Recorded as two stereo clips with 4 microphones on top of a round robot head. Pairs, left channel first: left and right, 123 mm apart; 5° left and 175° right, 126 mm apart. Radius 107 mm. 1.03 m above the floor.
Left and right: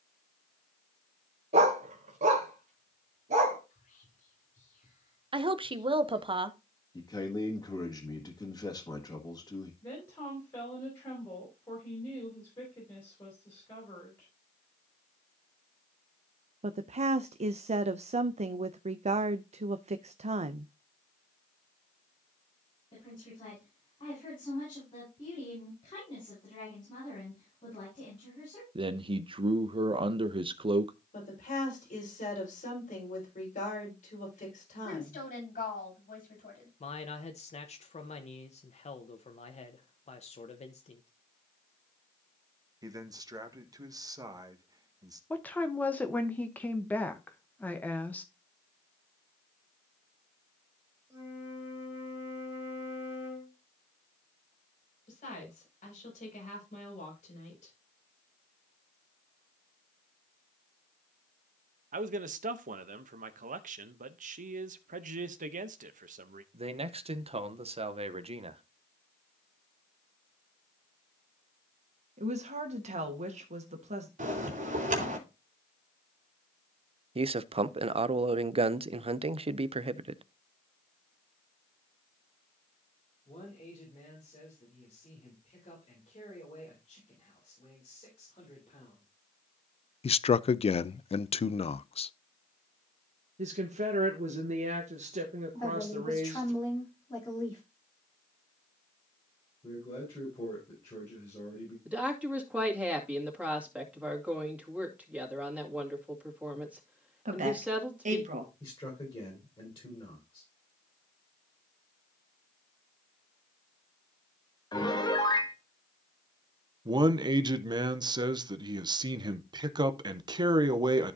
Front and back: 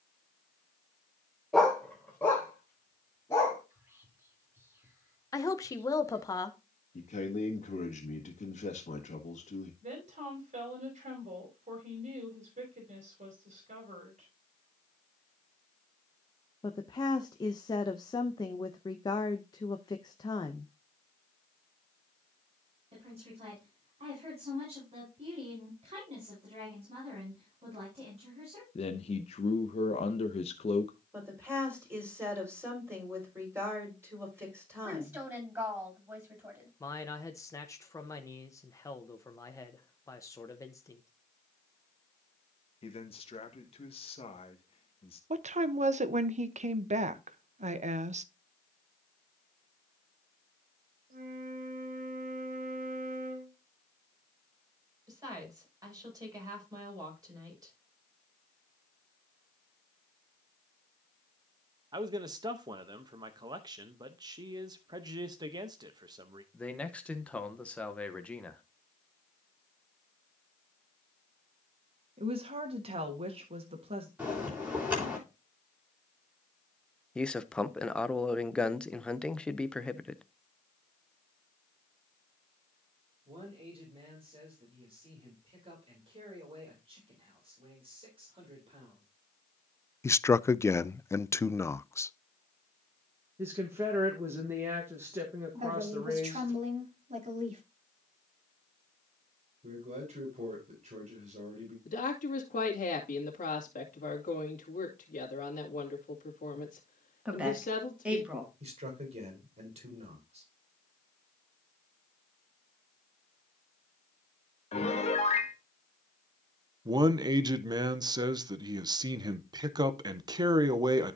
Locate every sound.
1.5 s a dog barking: 80° right, 0.8 m; by 3.6 s 70° right, 2.5 m
3.7 s whispering: 115° left, 3.5 m
5.3 s a woman speaking: 55° right, 0.7 m
6.9 s a man speaking: 30° left, 1.7 m
9.8 s a woman speaking: 150° left, 4 m
16.6 s a woman speaking: 55° right, 0.5 m
22.9 s a woman speaking: 145° left, 6.5 m
28.8 s a man speaking: 40° right, 0.6 m
31.1 s a woman speaking: 115° left, 4.5 m
34.8 s a woman speaking: 115° left, 8 m
36.8 s a man speaking: 70° left, 1.0 m
42.8 s a man speaking: 35° right, 1.4 m
45.3 s a woman speaking: 165° left, 0.9 m
51.1 s a flute: 165° right, 2 m
55.1 s a woman speaking: 125° left, 5.5 m
61.9 s a man speaking: 110° right, 0.8 m
66.5 s a man speaking: 70° right, 0.9 m
72.2 s a woman speaking: 125° right, 1.5 m
74.2 s a bell: 95° right, 3 m
77.2 s a man speaking: 75° right, 0.5 m
83.2 s a man speaking: 140° left, 3.5 m
90.0 s a man speaking: 75° left, 0.5 m
93.4 s a woman speaking: 100° right, 1.2 m
95.5 s a woman speaking: 150° left, 3.5 m
99.6 s a man speaking: 150° left, 4.5 m
101.8 s a woman speaking: 10° right, 2.5 m
107.2 s a woman speaking: 90° right, 2 m
108.6 s a man speaking: 150° left, 4.5 m
114.7 s a piano: 35° left, 2 m
116.8 s a man speaking: 130° right, 0.6 m